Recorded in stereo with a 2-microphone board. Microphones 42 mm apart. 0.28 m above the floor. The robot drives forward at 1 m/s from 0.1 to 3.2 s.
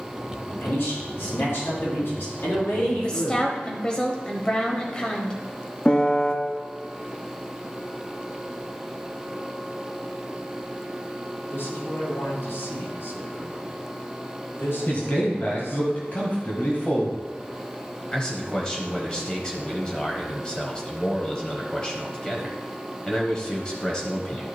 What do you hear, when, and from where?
0.6 s a man speaking: 70° left (ahead or behind), 4 m; by 3.5 s 55° left (ahead or behind), 4.5 m
3.0 s a woman speaking: 25° left (ahead or behind), 1.0 m
5.8 s a piano: 20° left (ahead or behind), 0.9 m
11.5 s a man speaking: 70° left (ahead or behind), 4 m
14.9 s a man speaking: 45° left (ahead or behind), 1.6 m
18.1 s a man speaking: 20° left (ahead or behind), 1.1 m